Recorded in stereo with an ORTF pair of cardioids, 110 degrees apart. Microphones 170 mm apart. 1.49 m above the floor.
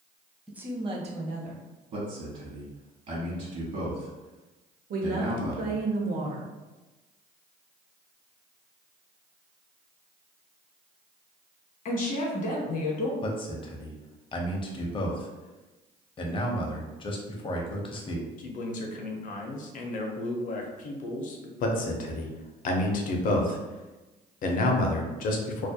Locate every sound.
0.5 s a woman speaking: straight ahead, 0.5 m; by 1.7 s 60° right, 1.1 m
1.9 s a man speaking: 50° right, 0.9 m
4.9 s a woman speaking: 65° right, 0.7 m
11.8 s a woman speaking: 55° left, 0.8 m
13.2 s a man speaking: 35° left, 0.5 m
18.4 s a man speaking: 55° left, 0.5 m
21.6 s a man speaking: 55° left, 0.5 m